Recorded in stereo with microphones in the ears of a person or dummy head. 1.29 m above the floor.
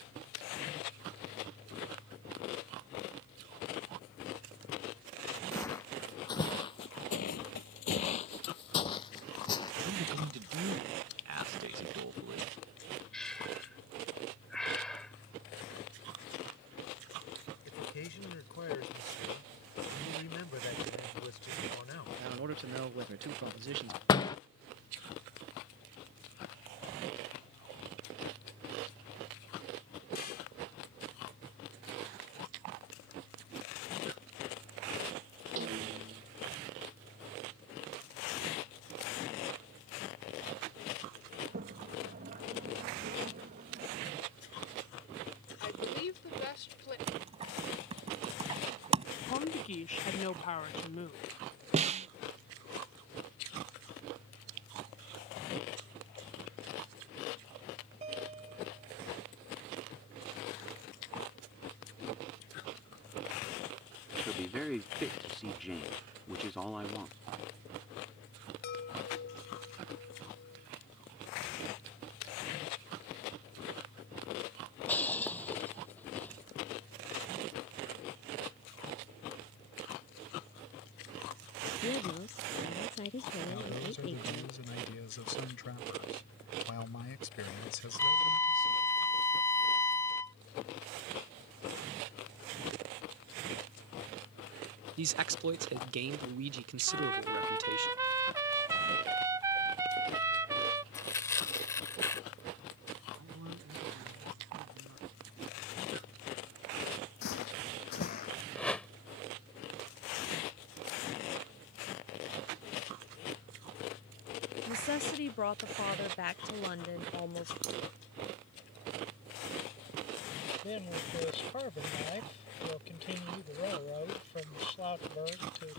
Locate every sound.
5.5 s footsteps: 10° left (ahead or behind); by 9.7 s 20° left (ahead or behind)
9.8 s a man speaking: 80° right
13.1 s breathing: centre (ahead or behind)
17.6 s a man speaking: 55° left (ahead or behind)
22.2 s a man speaking: 70° right (ahead or behind)
24.1 s a door slam: 15° left (ahead or behind)
30.1 s a snare drum: 45° left (ahead or behind)
35.6 s a snare drum: 45° right (ahead or behind)
41.3 s a sliding door: 45° right (ahead or behind)
45.6 s a woman speaking: 60° left (ahead or behind)
47.1 s typing on a keyboard: 35° right (ahead or behind)
49.3 s a woman speaking: 35° left (ahead or behind)
51.7 s a snare drum: 35° right (ahead or behind)
58.0 s a guitar: 35° right (ahead or behind)
64.1 s a man speaking: 5° right (ahead or behind)
68.6 s a chime: 50° left (ahead or behind)
74.8 s breaking glass: 10° left (ahead or behind)
81.8 s a woman speaking: 35° left (ahead or behind)
83.5 s a man speaking: 60° left (ahead or behind)
88.0 s a violin: 10° left (ahead or behind)
95.0 s a man speaking: 75° right (ahead or behind)
96.9 s a trumpet: 20° right (ahead or behind)
100.9 s tearing paper: 10° left (ahead or behind)
103.2 s a man speaking: 75° right (ahead or behind)
107.2 s footsteps: 50° left (ahead or behind); by 108.4 s 40° left (ahead or behind)
108.5 s a whoosh: centre (ahead or behind)
114.7 s a woman speaking: 45° left (ahead or behind)
117.6 s cutlery clinking: 70° right (ahead or behind)
120.6 s a man speaking: 35° left (ahead or behind)